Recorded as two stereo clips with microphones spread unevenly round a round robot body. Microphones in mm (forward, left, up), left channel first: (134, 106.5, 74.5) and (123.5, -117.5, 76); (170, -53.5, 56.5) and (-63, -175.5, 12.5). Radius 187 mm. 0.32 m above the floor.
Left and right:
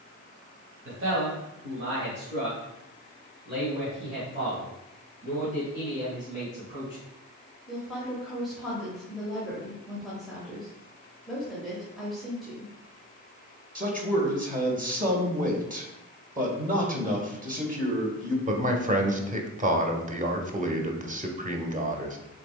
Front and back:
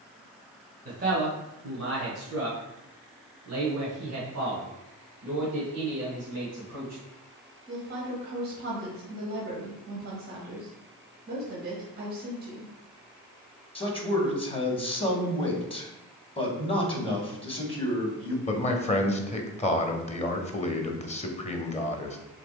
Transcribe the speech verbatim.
The fellow whom I had struck lay where he had fallen, nor did any of his mates approach him. "You'll find our correspondence in the library," went on Saunders. "Most of it I've seen to." Such words had some weight, but not enough to secure you. But my friends, take thought of the artful aid of the Cyprian goddess.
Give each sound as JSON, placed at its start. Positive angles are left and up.
{"t": 0.8, "sound": "a man speaking", "azimuth_deg": -105, "distance_m": 2.5}
{"t": 7.7, "sound": "a woman speaking", "azimuth_deg": 175, "distance_m": 1.3}
{"t": 13.8, "sound": "a man speaking", "azimuth_deg": -45, "distance_m": 2.0}
{"t": 18.5, "sound": "a man speaking", "azimuth_deg": -40, "distance_m": 1.4}